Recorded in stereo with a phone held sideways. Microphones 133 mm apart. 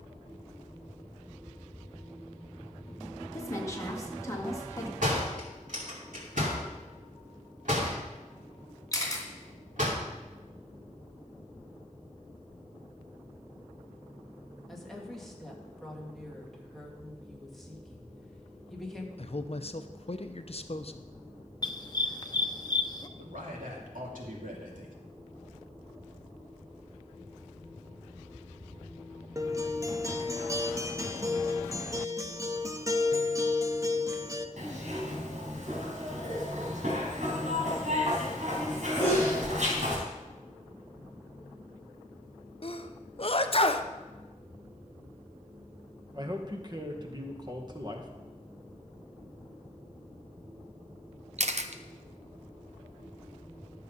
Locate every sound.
3.3 s a woman speaking: 25° left (ahead or behind), 1.9 m
5.0 s a door slam: 75° right (ahead or behind), 2.5 m
8.9 s a camera shutter: 25° left (ahead or behind), 2.5 m
14.7 s a woman speaking: centre (ahead or behind), 2.5 m
19.2 s a man speaking: 50° left (ahead or behind), 0.7 m
21.6 s a dog barking: 30° left (ahead or behind), 0.7 m
23.2 s a man speaking: 85° right, 2.5 m
29.4 s a guitar: 25° right (ahead or behind), 0.7 m
34.6 s a zipper: 65° right (ahead or behind), 4 m
39.0 s a sneeze: 15° left (ahead or behind), 2 m
42.6 s a sneeze: 45° left (ahead or behind), 0.8 m
46.1 s a man speaking: 35° right (ahead or behind), 1.5 m
51.4 s a camera shutter: 55° right (ahead or behind), 0.7 m